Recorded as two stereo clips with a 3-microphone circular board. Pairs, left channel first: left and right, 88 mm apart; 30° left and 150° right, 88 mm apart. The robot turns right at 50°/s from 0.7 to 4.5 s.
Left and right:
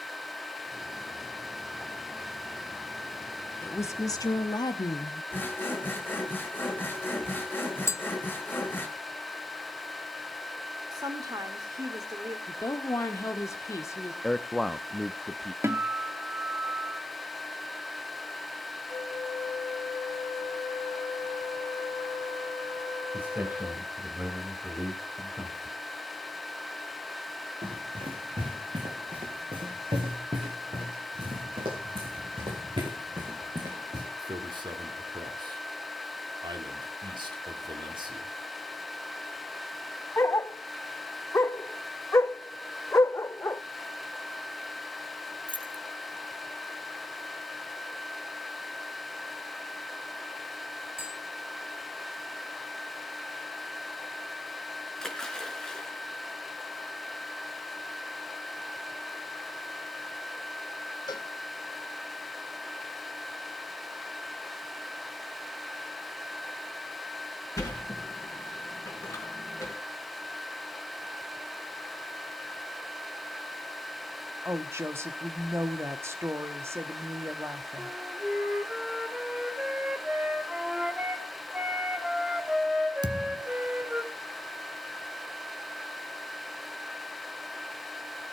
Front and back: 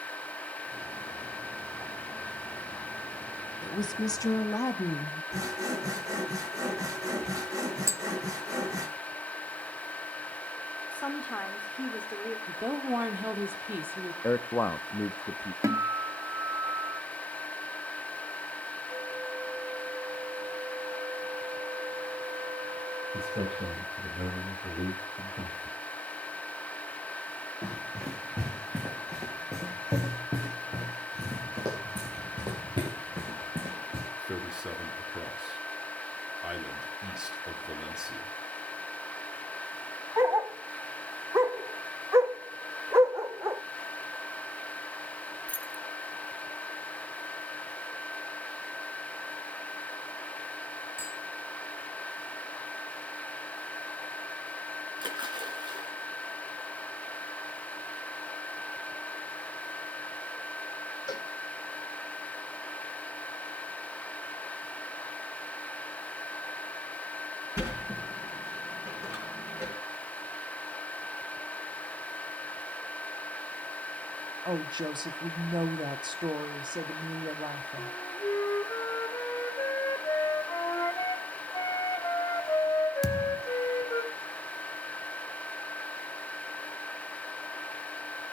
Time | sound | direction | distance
3.6 | a woman speaking | 30° left | 1.0 m
5.3 | sawing | 155° left | 2 m
7.9 | tapping | 150° left | 0.7 m
10.9 | a woman speaking | 45° right | 1.7 m
12.5 | a woman speaking | 145° left | 1.5 m
14.2 | a man speaking | 5° left | 0.5 m
15.6 | a guitar | 130° right | 1.1 m
18.9 | a flute | 100° right | 5 m
23.1 | a man speaking | 160° right | 3.5 m
27.6 | running footsteps | 85° right | 6 m
34.2 | a man speaking | 70° right | 2.0 m
40.2 | a dog barking | 150° left | 0.5 m
45.5 | keys jangling | 100° left | 0.9 m
51.0 | tapping | 85° right | 8 m
55.0 | a splash | 175° left | 3 m
61.1 | a cowbell | 60° left | 0.6 m
67.6 | a sliding door | 145° left | 4 m
74.5 | a woman speaking | 145° right | 1.1 m
77.8 | a flute | 15° right | 1.5 m
83.0 | a thud | 60° right | 1.1 m